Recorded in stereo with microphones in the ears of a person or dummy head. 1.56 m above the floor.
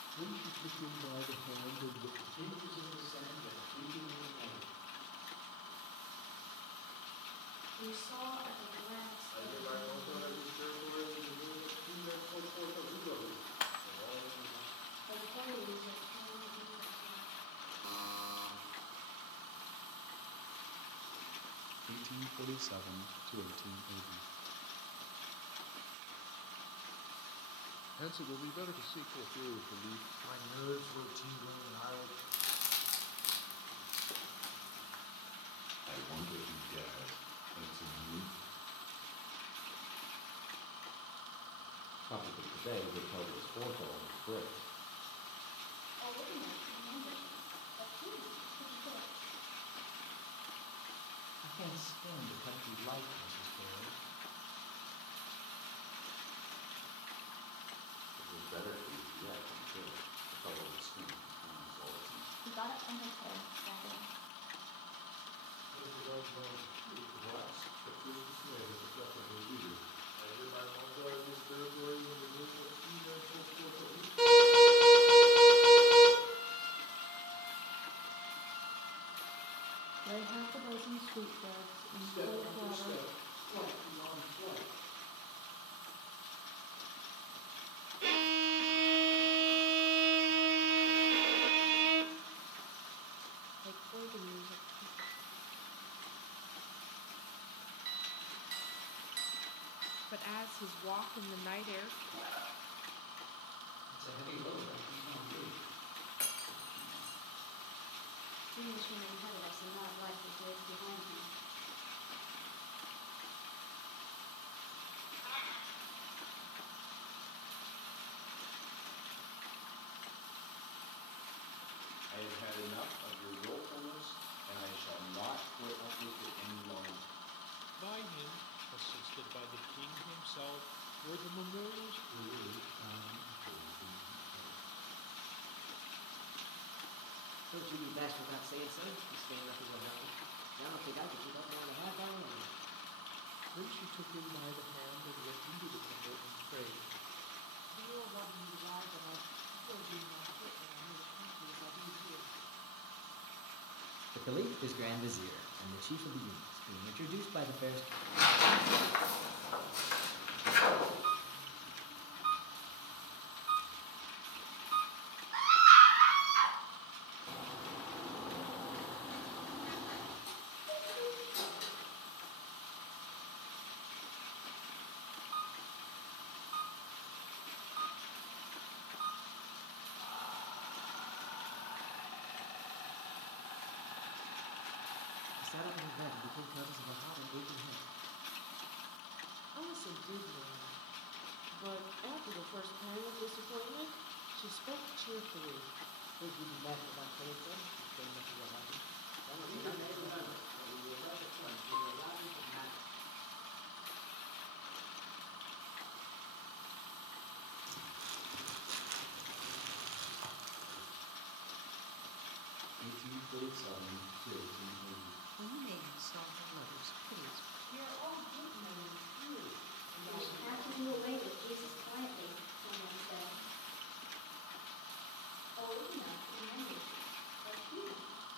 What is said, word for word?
Inches between by the hand and the inches in the sand and feet in the hand. We saw at a glance that the followers of eighteen forty-seven to eighteen eighty. Hence, it will be better to seek for a theory of belief. My nerves were tingling and I would... I wonder if you dare continue. Probably today they tell this fourth-all is brick. Oh, wait a minute. That's true. Pretty good. I can't stand the country life, Missus Barry. It was better for you, yeah, I'm sure. The fellow in school, he's all the time. He got it from his hair, Daddy. What is the right bone? The glass. The food is made of the stuff that they do. I did my own God in this territory when the news of the sea and so forth. Lay half a dozen sweetbreads in cold water. Flight, long flight. Like organ music. But as his walk in the night air. It's a heavy load. He was running ahead of us and not likely to look behind him. I have had enough of your willfulness, and I shall not put up with it any longer. By him, assisted by the king himself, were the memorials created and approved. Don't you be best without saying so? He's staying up as well. I don't think I could keep up more than a half hour anyway. Then she took him by the hand and went into the temple and prayed. The Lord wanted me to lie, but I still do not fit when I'm as happy as I do here. The Caliph is Grand Vizier and the chief of the eunuchs, being introduced by the first. Sat up in his bed and became conscious of a hot and aching head. Allison did know, but after the first pang of disappointment, she spoke cheerfully. Think you'd be back without saying so? She came up to your husband. That was not made of it. When you were at the front, you were allowed to matter. eighteen forty-seven to eighteen eighty. When you made soft letters, please. You're all good men, too. There's have to do away with Jesus quietly, someone said. Oh, enough, remember. But you,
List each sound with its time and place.
0.1 s a man speaking: 25° left (ahead or behind), 1.6 m; by 2.1 s 85° left, 0.8 m
2.2 s a man speaking: 60° left (ahead or behind), 4.5 m
7.8 s a woman speaking: 75° left (ahead or behind), 5 m
9.3 s a man speaking: 60° left (ahead or behind), 2.5 m
13.6 s a camera shutter: 45° left (ahead or behind), 0.8 m
15.1 s a woman speaking: 80° left, 3.5 m
17.8 s a buzzer: 70° right (ahead or behind), 4 m
21.9 s a man speaking: 65° right (ahead or behind), 0.9 m
28.0 s a man speaking: 20° left (ahead or behind), 0.6 m
30.2 s a man speaking: 75° left (ahead or behind), 1.0 m
32.2 s a crack: 60° left (ahead or behind), 1.3 m
35.9 s a man speaking: 5° left (ahead or behind), 2 m
42.1 s a man speaking: 15° left (ahead or behind), 1.2 m
46.0 s a woman speaking: 55° left (ahead or behind), 3 m
51.4 s a man speaking: 70° left (ahead or behind), 1.3 m
58.2 s a man speaking: 30° right (ahead or behind), 1.6 m
62.5 s a woman speaking: 25° left (ahead or behind), 1.5 m
65.7 s a man speaking: 80° right, 4 m
67.1 s a man speaking: 65° left (ahead or behind), 5.5 m
70.2 s a man speaking: 70° left (ahead or behind), 3 m
74.2 s an alarm: 5° right (ahead or behind), 3.5 m
76.2 s a trumpet: 65° left (ahead or behind), 4.5 m
80.0 s a woman speaking: 20° right (ahead or behind), 1.2 m
82.0 s a woman speaking: 80° left, 4.5 m
88.0 s a violin: 60° right (ahead or behind), 0.6 m
93.6 s a woman speaking: 45° right (ahead or behind), 0.8 m
95.0 s a piano: 50° right (ahead or behind), 0.9 m
97.8 s a clink: 50° right (ahead or behind), 1.1 m
100.1 s a woman speaking: 50° left (ahead or behind), 0.6 m
102.1 s a zipper: 45° right (ahead or behind), 3.5 m
103.9 s a man speaking: 90° left, 6 m
106.2 s breaking glass: 15° left (ahead or behind), 1.7 m
108.6 s a woman speaking: 65° left (ahead or behind), 1.4 m
115.2 s a cat meowing: 20° left (ahead or behind), 1.3 m
122.1 s a man speaking: 40° left (ahead or behind), 1.9 m
127.8 s a man speaking: 35° left (ahead or behind), 0.6 m
132.1 s a man speaking: 80° right, 4 m
137.5 s a man speaking: 60° right (ahead or behind), 1.3 m
143.5 s a man speaking: 45° right (ahead or behind), 0.7 m
147.7 s a woman speaking: 50° right (ahead or behind), 1.1 m
154.2 s a man speaking: 50° right (ahead or behind), 0.8 m
157.9 s tearing paper: 55° left (ahead or behind), 1.6 m
161.0 s a camera shutter: 30° right (ahead or behind), 3.5 m
165.3 s a scream: 50° right (ahead or behind), 0.9 m
167.3 s a bird: 5° left (ahead or behind), 1.7 m
170.2 s a chime: 65° left (ahead or behind), 4 m
175.3 s a camera shutter: 30° right (ahead or behind), 0.8 m
180.0 s a rattle: 75° left (ahead or behind), 3 m
185.4 s a man speaking: 65° right (ahead or behind), 0.8 m
189.5 s a woman speaking: 20° right (ahead or behind), 1.1 m
196.2 s a man speaking: 25° left (ahead or behind), 1.2 m
199.4 s a man speaking: 80° right, 1.5 m
201.7 s a piano: 65° left (ahead or behind), 0.6 m
207.7 s crumpling: 65° right (ahead or behind), 0.9 m
212.8 s a man speaking: 85° right, 2.5 m
215.4 s a woman speaking: 85° right, 0.7 m
217.7 s a woman speaking: 40° right (ahead or behind), 5 m
220.1 s a woman speaking: 80° left, 5 m
225.6 s a woman speaking: 70° left (ahead or behind), 5.5 m